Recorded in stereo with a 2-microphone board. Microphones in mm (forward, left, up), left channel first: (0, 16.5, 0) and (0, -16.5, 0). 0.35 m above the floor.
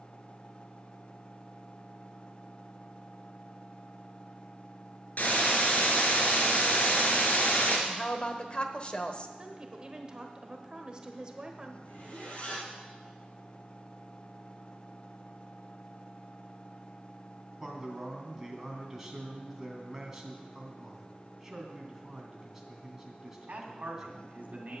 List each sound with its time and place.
5.2 s a hiss: 55° left (ahead or behind), 3 m
7.9 s a woman speaking: 30° left (ahead or behind), 1.2 m
9.4 s a woman speaking: 30° right (ahead or behind), 1.1 m
11.8 s a zipper: 45° left (ahead or behind), 4.5 m
17.6 s a man speaking: 10° right (ahead or behind), 3 m
23.5 s a man speaking: 50° right (ahead or behind), 2.5 m